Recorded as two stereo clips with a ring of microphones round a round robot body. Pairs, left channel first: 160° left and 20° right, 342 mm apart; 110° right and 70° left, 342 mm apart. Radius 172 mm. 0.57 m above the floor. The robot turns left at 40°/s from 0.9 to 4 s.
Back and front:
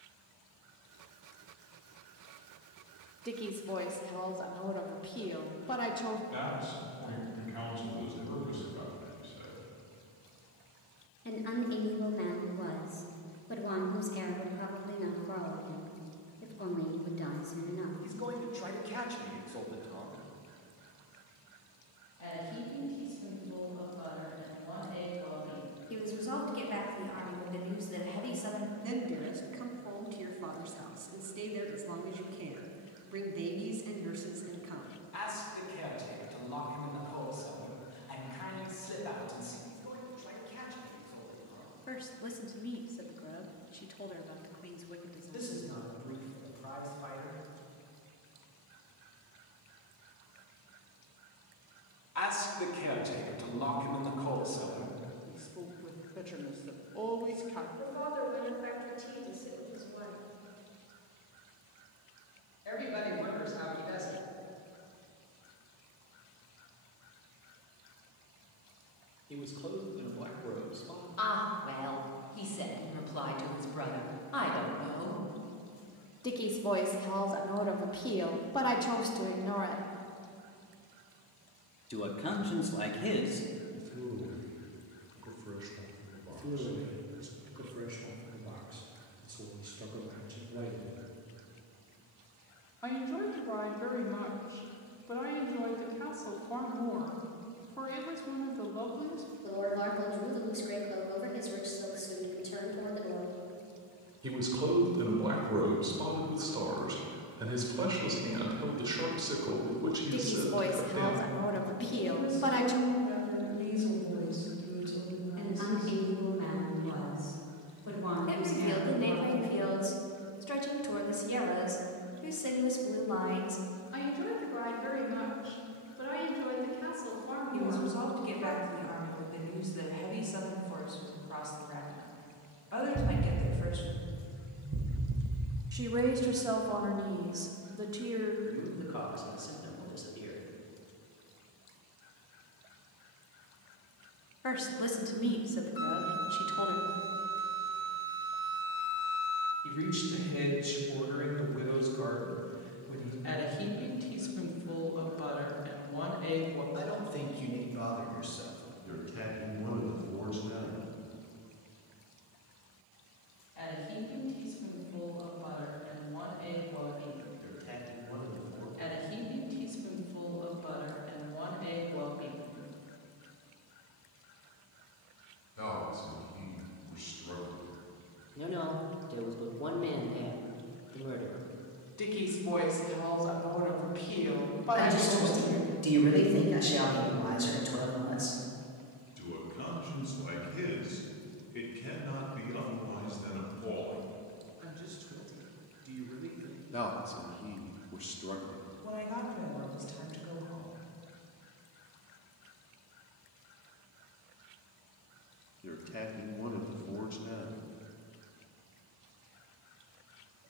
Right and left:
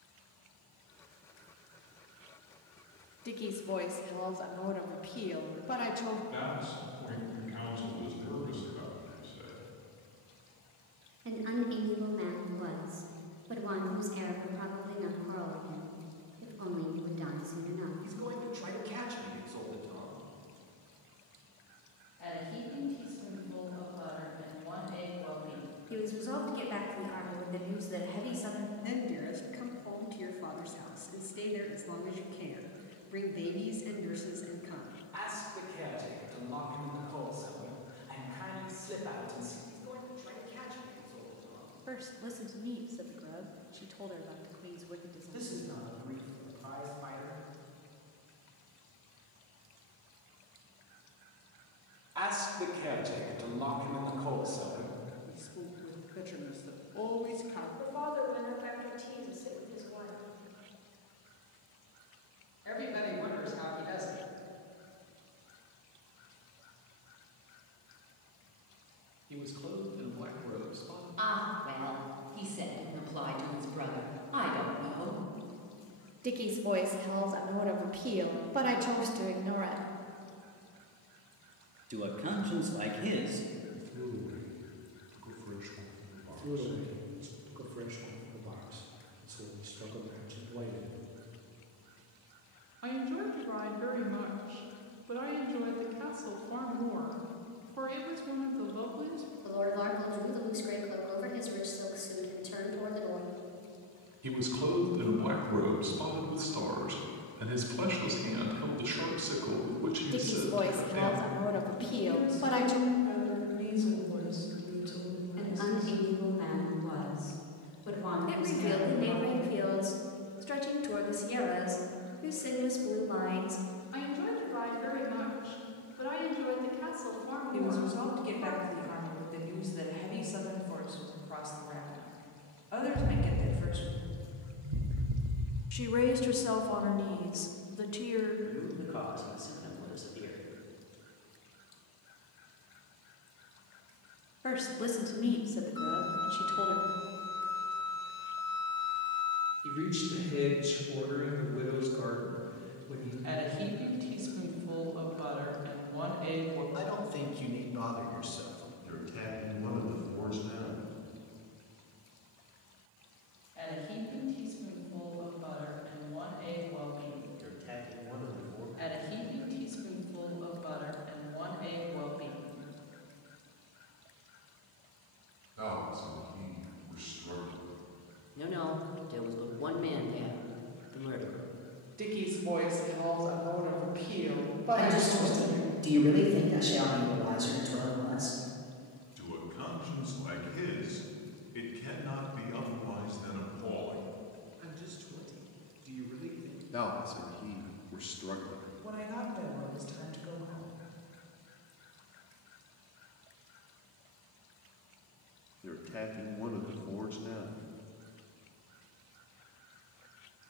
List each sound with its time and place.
3.2 s a woman speaking: 110° right, 0.7 m; by 6.2 s 140° right, 0.7 m
6.3 s a man speaking: 170° right, 2.5 m
11.2 s a woman speaking: 110° left, 1.0 m
18.0 s a man speaking: 100° left, 1.2 m
22.2 s a woman speaking: 170° right, 2 m
25.9 s a woman speaking: 175° left, 1.3 m
28.8 s a woman speaking: 65° right, 0.8 m
35.1 s a man speaking: 150° left, 1.7 m
39.7 s a man speaking: 170° right, 2.5 m
41.9 s a woman speaking: 135° left, 0.6 m
45.3 s a man speaking: 90° left, 1.7 m
52.1 s a man speaking: 145° left, 1.2 m
55.3 s a woman speaking: 115° right, 0.7 m
57.8 s a woman speaking: 145° right, 1.9 m
62.6 s a woman speaking: 170° right, 3 m
69.3 s a man speaking: 90° left, 1.5 m
71.2 s a woman speaking: 130° left, 1.3 m
76.2 s a woman speaking: 95° left, 0.6 m
81.9 s a man speaking: 105° left, 0.6 m
83.8 s a man speaking: 55° left, 1.4 m
86.3 s a man speaking: 75° left, 1.3 m
92.8 s a woman speaking: 80° left, 1.0 m
99.4 s a woman speaking: 135° right, 1.5 m
104.2 s a man speaking: 55° left, 1.3 m
110.1 s a woman speaking: 175° right, 0.7 m
111.8 s a woman speaking: 160° right, 2.5 m
115.4 s a woman speaking: 155° right, 2.5 m
118.3 s a woman speaking: 170° right, 1.2 m
123.9 s a woman speaking: 155° right, 1.9 m
127.5 s a woman speaking: 175° right, 1.7 m
132.9 s an explosion: 35° left, 0.5 m
135.7 s a woman speaking: 100° right, 0.8 m
138.4 s a man speaking: 175° right, 1.6 m
144.4 s a woman speaking: straight behind, 1.0 m
145.8 s a flute: 170° left, 0.8 m
149.6 s a man speaking: straight behind, 1.8 m
153.2 s a woman speaking: 110° left, 1.2 m
156.7 s a man speaking: 140° right, 1.6 m
158.8 s a man speaking: 130° right, 2.5 m
163.6 s a woman speaking: straight behind, 2.5 m
167.4 s a man speaking: 155° left, 1.9 m
168.8 s a woman speaking: 155° right, 1.4 m
175.6 s a man speaking: 120° left, 2.5 m
178.3 s a woman speaking: 135° right, 1.0 m
182.0 s a woman speaking: 130° left, 1.5 m
184.8 s a man speaking: 145° left, 2.5 m
189.2 s a man speaking: 145° right, 1.5 m
194.6 s a man speaking: 20° left, 1.7 m
196.7 s a man speaking: 160° right, 0.6 m
198.8 s a woman speaking: 160° left, 1.9 m
205.6 s a man speaking: 170° left, 0.6 m